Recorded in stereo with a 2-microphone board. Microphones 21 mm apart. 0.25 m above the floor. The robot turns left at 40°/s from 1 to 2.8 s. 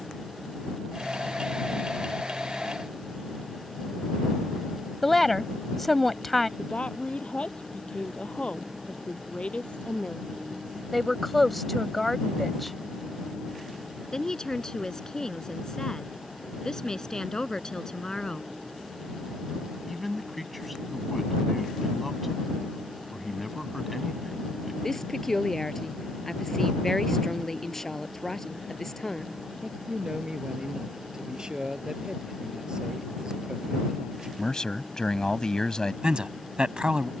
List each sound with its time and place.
5.0 s a woman speaking: 5° left (ahead or behind)
6.6 s a woman speaking: 60° left (ahead or behind)
10.9 s a woman speaking: centre (ahead or behind)
14.1 s a woman speaking: 35° left (ahead or behind)
19.9 s a man speaking: 5° right (ahead or behind)
24.8 s a woman speaking: 20° left (ahead or behind)
29.6 s a man speaking: 35° right (ahead or behind)
34.4 s a man speaking: 35° left (ahead or behind)
36.0 s a man speaking: 50° right (ahead or behind)